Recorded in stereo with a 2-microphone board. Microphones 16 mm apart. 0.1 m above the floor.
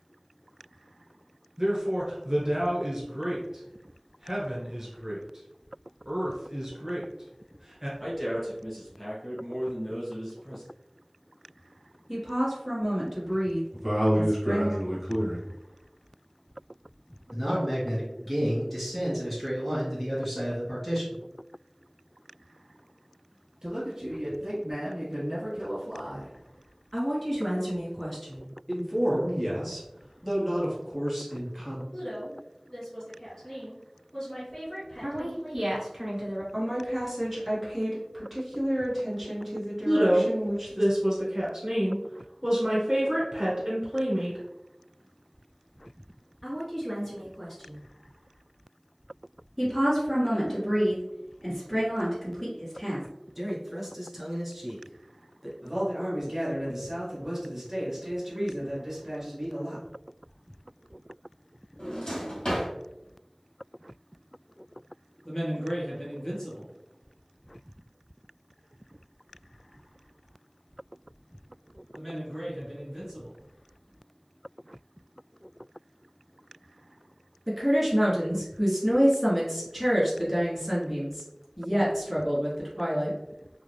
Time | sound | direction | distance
1.6 | a man speaking | 30° right (ahead or behind) | 1.2 m
8.0 | a man speaking | 20° left (ahead or behind) | 1.6 m
12.1 | a woman speaking | centre (ahead or behind) | 1.3 m
13.7 | a man speaking | centre (ahead or behind) | 1.8 m
17.3 | a man speaking | 10° left (ahead or behind) | 1.7 m
23.6 | a man speaking | 45° right (ahead or behind) | 1.7 m
26.9 | a woman speaking | 20° left (ahead or behind) | 1.2 m
28.7 | a man speaking | centre (ahead or behind) | 1.6 m
31.9 | a woman speaking | 45° left (ahead or behind) | 2.0 m
35.0 | a woman speaking | 25° right (ahead or behind) | 1.1 m
36.5 | a woman speaking | centre (ahead or behind) | 1.4 m
39.9 | a woman speaking | 25° right (ahead or behind) | 1.2 m
46.4 | a woman speaking | 15° left (ahead or behind) | 1.2 m
49.6 | a woman speaking | 10° left (ahead or behind) | 1.5 m
53.4 | a man speaking | 5° right (ahead or behind) | 1.1 m
55.6 | a man speaking | 5° right (ahead or behind) | 1.6 m
61.8 | a drawer | 65° left (ahead or behind) | 1.9 m
65.2 | a man speaking | 35° left (ahead or behind) | 1.7 m
71.9 | a man speaking | 5° right (ahead or behind) | 1.7 m
77.5 | a woman speaking | 10° left (ahead or behind) | 1.1 m